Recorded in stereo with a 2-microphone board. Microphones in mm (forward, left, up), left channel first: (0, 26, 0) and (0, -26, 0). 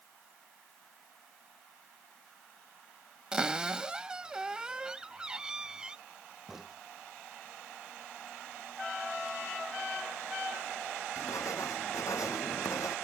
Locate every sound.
3.3 s a cupboard door: 15° right (ahead or behind)
6.5 s a crack: 10° right (ahead or behind)
11.2 s writing: 85° left